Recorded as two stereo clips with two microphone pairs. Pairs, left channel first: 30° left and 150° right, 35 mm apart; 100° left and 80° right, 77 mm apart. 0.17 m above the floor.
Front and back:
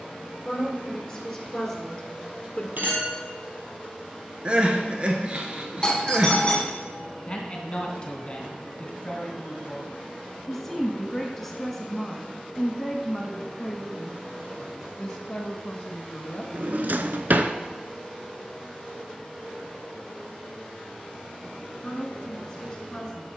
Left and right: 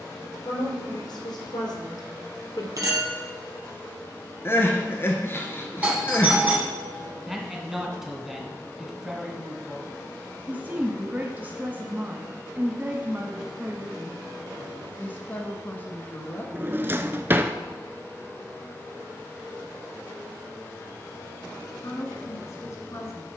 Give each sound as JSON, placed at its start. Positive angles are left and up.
{"t": 0.5, "sound": "a woman speaking", "azimuth_deg": 115, "distance_m": 3.5}
{"t": 2.8, "sound": "a clink", "azimuth_deg": -120, "distance_m": 3.0}
{"t": 4.5, "sound": "crying", "azimuth_deg": 155, "distance_m": 1.3}
{"t": 5.8, "sound": "a doorbell", "azimuth_deg": -30, "distance_m": 1.7}
{"t": 7.3, "sound": "a man speaking", "azimuth_deg": 0, "distance_m": 1.6}
{"t": 10.5, "sound": "a woman speaking", "azimuth_deg": -45, "distance_m": 1.1}
{"t": 15.0, "sound": "a woman speaking", "azimuth_deg": 90, "distance_m": 1.1}
{"t": 16.5, "sound": "a drawer", "azimuth_deg": -140, "distance_m": 0.6}
{"t": 21.8, "sound": "a woman speaking", "azimuth_deg": 90, "distance_m": 1.4}